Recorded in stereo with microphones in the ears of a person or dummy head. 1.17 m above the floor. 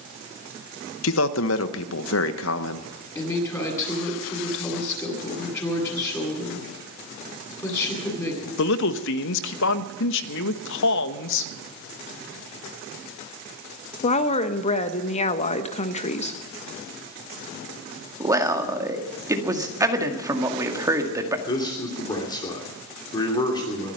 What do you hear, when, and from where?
1.0 s a man speaking: 70° left (ahead or behind), 1.1 m
3.1 s a woman speaking: 15° left (ahead or behind), 8.5 m
8.6 s a man speaking: 70° left (ahead or behind), 1.0 m
14.0 s a woman speaking: 35° left (ahead or behind), 1.2 m
18.2 s a man speaking: 20° right (ahead or behind), 1.8 m
21.5 s a man speaking: 25° left (ahead or behind), 2.5 m